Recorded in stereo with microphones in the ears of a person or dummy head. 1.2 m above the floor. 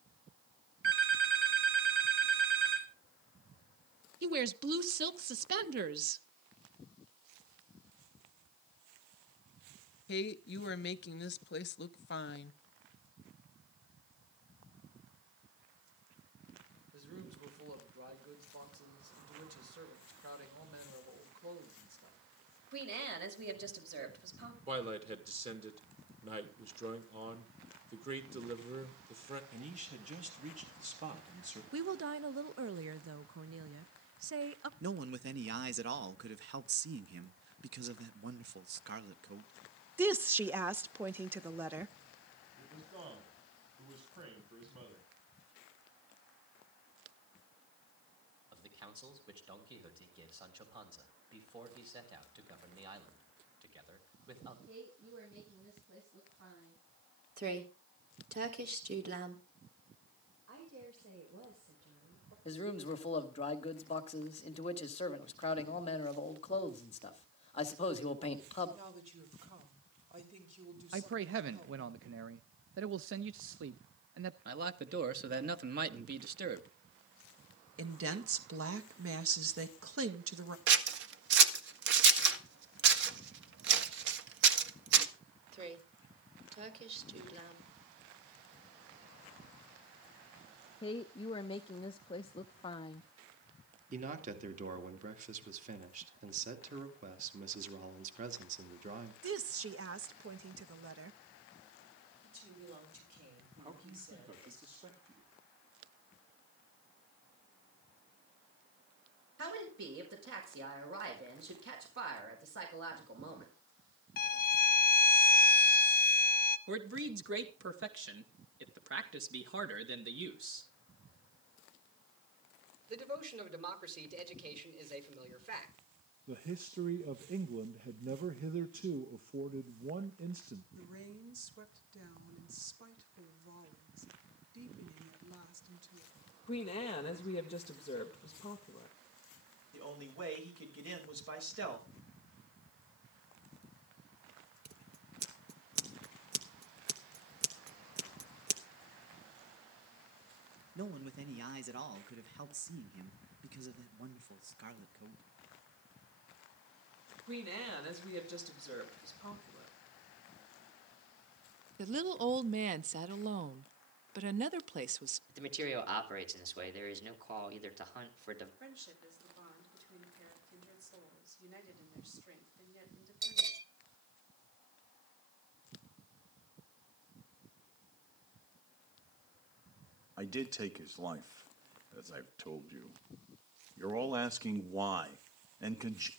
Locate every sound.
0.8 s a phone ringing: 70° right (ahead or behind), 5.5 m
4.2 s a woman speaking: 50° right (ahead or behind), 1.2 m
10.1 s a woman speaking: 60° left (ahead or behind), 0.8 m
16.9 s a man speaking: 85° right, 5 m
22.7 s a woman speaking: 60° right (ahead or behind), 5.5 m
24.7 s a man speaking: 30° right (ahead or behind), 1.8 m
29.5 s a man speaking: 45° right (ahead or behind), 2.5 m
31.7 s a woman speaking: 80° right, 0.8 m
34.8 s a man speaking: 55° right (ahead or behind), 0.9 m
40.0 s a woman speaking: 5° right (ahead or behind), 0.7 m
42.6 s a man speaking: 30° right (ahead or behind), 4 m
48.5 s a man speaking: 30° right (ahead or behind), 3.5 m
54.7 s a woman speaking: 80° right, 7.5 m
57.4 s a woman speaking: 60° right (ahead or behind), 3 m
60.5 s a woman speaking: 80° right, 4.5 m
62.5 s a man speaking: 30° left (ahead or behind), 1.8 m
68.7 s a woman speaking: 45° right (ahead or behind), 4.5 m
70.9 s a man speaking: 75° right (ahead or behind), 0.6 m
74.5 s a man speaking: 50° right (ahead or behind), 1.7 m
77.8 s a woman speaking: 75° right (ahead or behind), 1.7 m
80.7 s scissors: 70° right (ahead or behind), 1.4 m
85.5 s a woman speaking: 35° right (ahead or behind), 3.5 m
90.8 s a woman speaking: 20° left (ahead or behind), 0.6 m
93.9 s a man speaking: 40° right (ahead or behind), 2.5 m
99.2 s a woman speaking: 75° right (ahead or behind), 1.5 m
102.2 s a woman speaking: 55° right (ahead or behind), 7 m
103.6 s a man speaking: 35° right (ahead or behind), 3 m
109.4 s a woman speaking: 75° right (ahead or behind), 4.5 m
114.2 s a violin: 45° left (ahead or behind), 1.1 m
116.7 s a man speaking: 70° right (ahead or behind), 1.9 m
122.9 s a man speaking: 45° right (ahead or behind), 4.5 m
126.3 s a man speaking: 55° right (ahead or behind), 0.9 m
130.7 s a woman speaking: 80° right, 3.5 m
136.5 s a woman speaking: 30° left (ahead or behind), 1.6 m
139.7 s a man speaking: 85° right, 6 m
144.7 s scissors: 60° right (ahead or behind), 0.9 m
150.8 s a man speaking: 60° right (ahead or behind), 1.2 m
157.3 s a woman speaking: 85° right, 7.5 m
161.8 s a woman speaking: 40° right (ahead or behind), 0.6 m
165.3 s a man speaking: 50° right (ahead or behind), 3 m
168.6 s a woman speaking: 70° right (ahead or behind), 8 m
173.2 s a bell: 20° right (ahead or behind), 0.6 m
180.2 s a man speaking: 25° right (ahead or behind), 1.2 m